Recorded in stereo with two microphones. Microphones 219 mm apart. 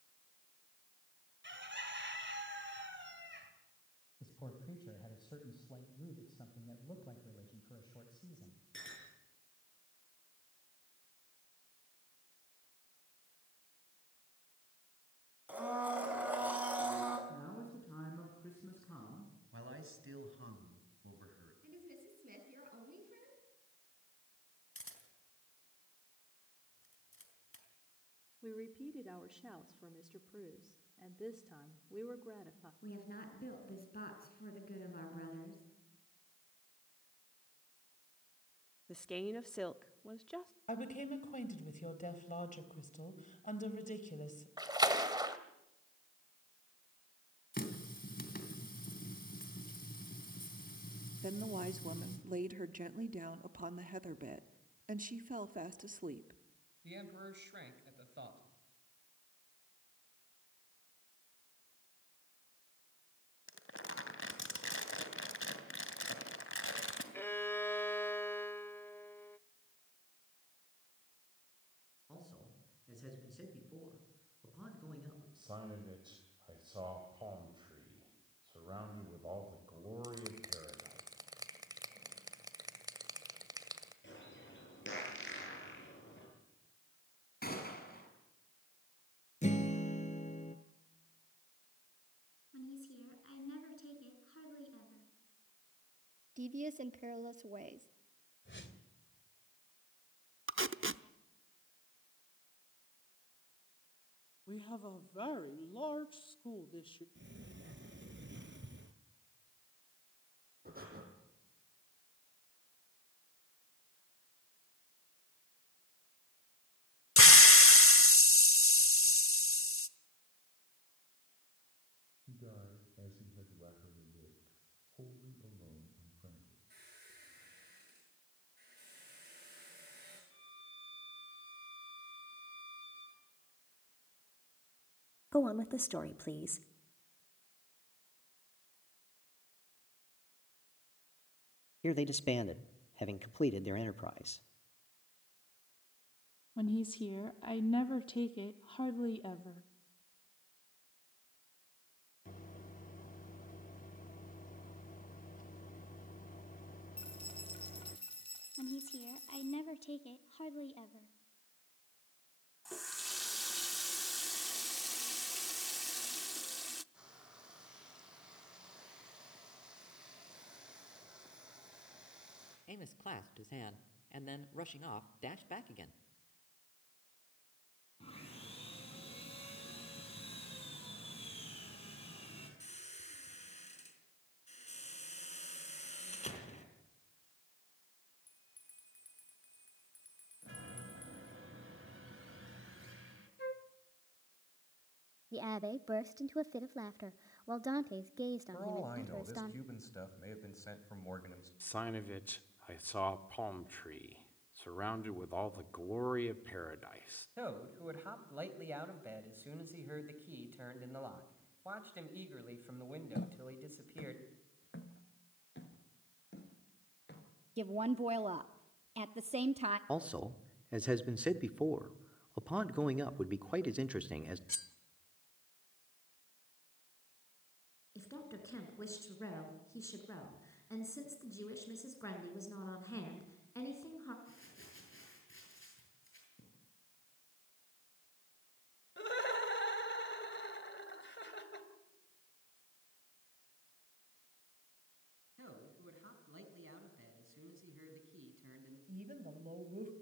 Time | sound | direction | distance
1.4 | a bird | 55° right (ahead or behind) | 3 m
4.2 | a man speaking | 20° left (ahead or behind) | 3 m
8.7 | a clink | 65° left (ahead or behind) | 9 m
15.5 | a blender | 10° right (ahead or behind) | 6 m
17.3 | a man speaking | 10° left (ahead or behind) | 6.5 m
19.5 | a man speaking | 75° right (ahead or behind) | 4.5 m
21.6 | a woman speaking | 40° right (ahead or behind) | 6.5 m
24.8 | a camera shutter | 80° left | 4 m
28.4 | a woman speaking | 5° right (ahead or behind) | 1.4 m
32.8 | a woman speaking | 45° left (ahead or behind) | 6 m
38.9 | a woman speaking | 5° left (ahead or behind) | 0.8 m
40.7 | a woman speaking | 35° left (ahead or behind) | 3 m
44.6 | a splash | 20° right (ahead or behind) | 2 m
47.5 | a running tap | 45° left (ahead or behind) | 3 m
51.2 | a woman speaking | 40° right (ahead or behind) | 1.1 m
56.8 | a man speaking | 50° right (ahead or behind) | 3.5 m
63.5 | crumpling | 75° left (ahead or behind) | 2.5 m
67.1 | a violin | 10° left (ahead or behind) | 0.5 m
72.1 | a man speaking | centre (ahead or behind) | 8 m
75.3 | a man speaking | 20° right (ahead or behind) | 3 m
80.0 | a finger snap | 15° right (ahead or behind) | 2.0 m
84.0 | a bird | 60° left (ahead or behind) | 9.5 m
87.4 | a gunshot | 45° left (ahead or behind) | 6.5 m
89.4 | a guitar | 35° left (ahead or behind) | 1.9 m
92.5 | a woman speaking | 85° left | 6.5 m
96.4 | a woman speaking | 35° right (ahead or behind) | 0.9 m
98.5 | a whoosh | 55° left (ahead or behind) | 2.5 m
100.5 | tape being pulled | 65° right (ahead or behind) | 0.8 m
104.5 | a woman speaking | 25° left (ahead or behind) | 1.1 m
107.2 | a sliding door | 60° right (ahead or behind) | 2.0 m
110.7 | breathing | 45° right (ahead or behind) | 5.5 m
117.2 | a hiss | 80° left | 0.9 m
122.3 | a man speaking | 30° right (ahead or behind) | 3 m
126.7 | a squeak | 45° right (ahead or behind) | 9 m
130.3 | a violin | 25° right (ahead or behind) | 7 m
135.3 | a woman speaking | 10° left (ahead or behind) | 1.0 m
141.8 | a man speaking | 30° left (ahead or behind) | 0.7 m
146.6 | a woman speaking | 25° left (ahead or behind) | 0.9 m
152.2 | a microwave | 40° left (ahead or behind) | 0.9 m
157.0 | keys jangling | 25° left (ahead or behind) | 3.5 m
158.6 | a woman speaking | 30° left (ahead or behind) | 1.1 m
162.7 | a running tap | centre (ahead or behind) | 0.6 m
166.9 | frying | 5° right (ahead or behind) | 6 m
172.7 | a man speaking | 35° left (ahead or behind) | 1.1 m
178.0 | sawing | 25° left (ahead or behind) | 7 m
182.6 | a squeak | 30° left (ahead or behind) | 3.5 m
188.3 | a bell | 60° left (ahead or behind) | 6.5 m
190.4 | a chime | 70° right (ahead or behind) | 3 m
193.4 | a flute | 55° left (ahead or behind) | 1.0 m
195.3 | a woman speaking | 15° right (ahead or behind) | 0.7 m
198.5 | a man speaking | 15° left (ahead or behind) | 2.5 m
201.6 | a man speaking | 10° left (ahead or behind) | 1.2 m
207.4 | a man speaking | 10° right (ahead or behind) | 3.5 m
213.2 | footsteps | 50° left (ahead or behind) | 1.0 m
217.6 | a woman speaking | 30° right (ahead or behind) | 0.7 m
219.9 | a man speaking | 5° right (ahead or behind) | 1.0 m
224.5 | cutlery clinking | 80° left | 1.1 m
227.9 | a woman speaking | 15° left (ahead or behind) | 6.5 m
234.2 | crumpling | 70° left (ahead or behind) | 9 m
239.0 | laughter | 55° left (ahead or behind) | 3.5 m
245.4 | a man speaking | 70° right (ahead or behind) | 5 m
248.9 | a woman speaking | 40° right (ahead or behind) | 3.5 m